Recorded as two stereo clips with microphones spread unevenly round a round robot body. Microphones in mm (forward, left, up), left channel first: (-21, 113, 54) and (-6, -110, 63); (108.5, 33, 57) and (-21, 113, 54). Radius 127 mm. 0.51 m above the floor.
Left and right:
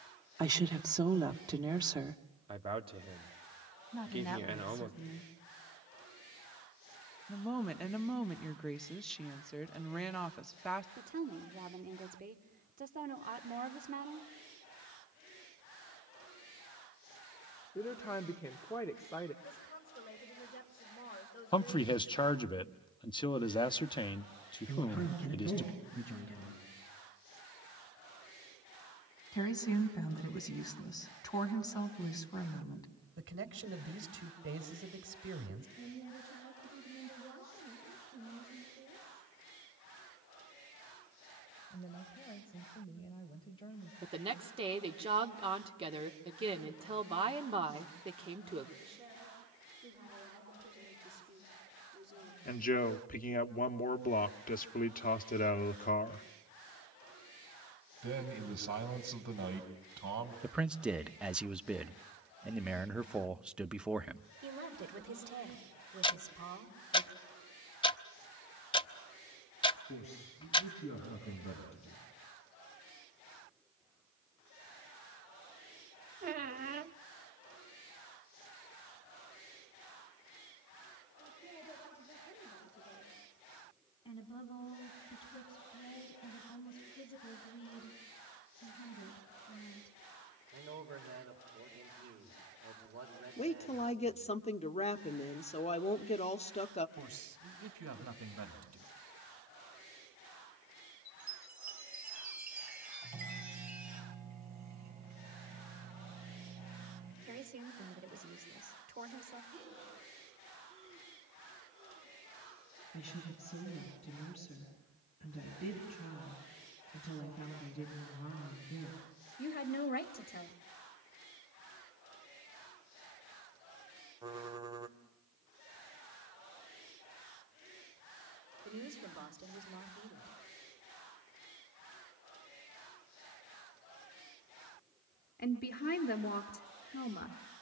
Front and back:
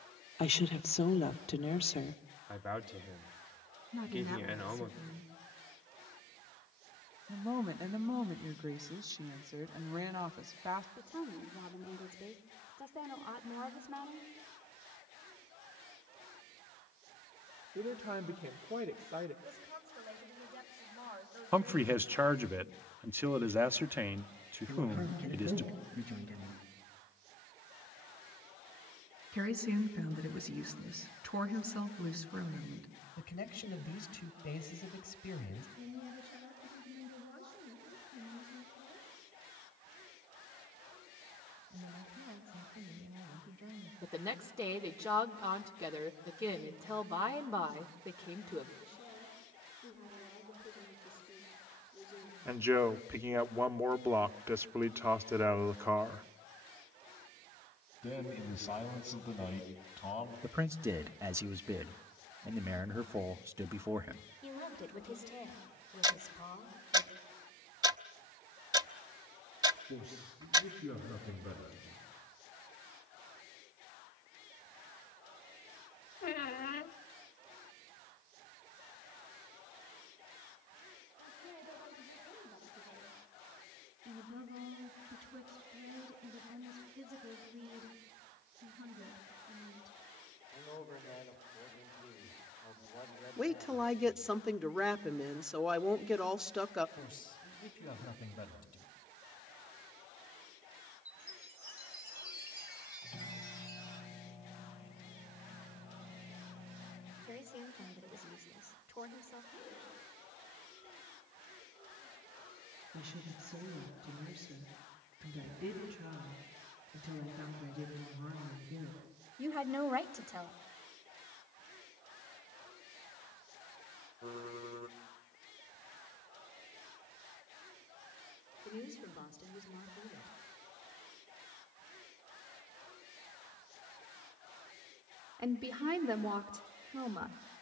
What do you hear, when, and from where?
0.4 s a woman speaking: 20° right, 0.8 m
2.5 s a man speaking: 130° right, 1.4 m
3.9 s a woman speaking: straight behind, 3.5 m
7.3 s a woman speaking: 175° left, 1.0 m
11.0 s a woman speaking: 135° right, 1.5 m
17.8 s a woman speaking: 165° left, 1.1 m
19.4 s a woman speaking: 145° left, 3 m
21.5 s a man speaking: 95° left, 0.8 m
24.7 s a man speaking: 175° left, 7.5 m
29.3 s a woman speaking: 165° left, 3.5 m
33.2 s a man speaking: 55° right, 2 m
35.8 s a woman speaking: 170° left, 7.5 m
41.7 s a woman speaking: 160° left, 2.5 m
44.0 s a woman speaking: 145° right, 1.7 m
48.8 s a woman speaking: 155° right, 8.5 m
52.5 s a man speaking: 80° left, 0.9 m
58.0 s a man speaking: 130° right, 4 m
60.4 s a man speaking: 170° right, 0.7 m
64.4 s a woman speaking: 125° right, 3 m
66.0 s ticking: 125° left, 1.0 m
69.9 s a man speaking: 155° left, 5.5 m
76.2 s a squeak: 35° right, 0.8 m
81.2 s a woman speaking: 175° left, 10 m
84.0 s a woman speaking: 160° left, 5 m
90.5 s a man speaking: 120° right, 3 m
93.4 s a woman speaking: 65° left, 1.0 m
97.0 s a man speaking: 95° right, 2.5 m
101.0 s a chime: 170° right, 3 m
103.0 s a microwave: 145° right, 9 m
107.2 s a woman speaking: 135° right, 2.5 m
109.5 s breathing: 150° right, 6.5 m
112.9 s a woman speaking: 155° left, 7.5 m
119.4 s a woman speaking: 85° left, 1.5 m
124.2 s typing on a keyboard: 160° right, 1.1 m
128.7 s a woman speaking: 85° right, 2 m
135.4 s a woman speaking: 100° left, 1.4 m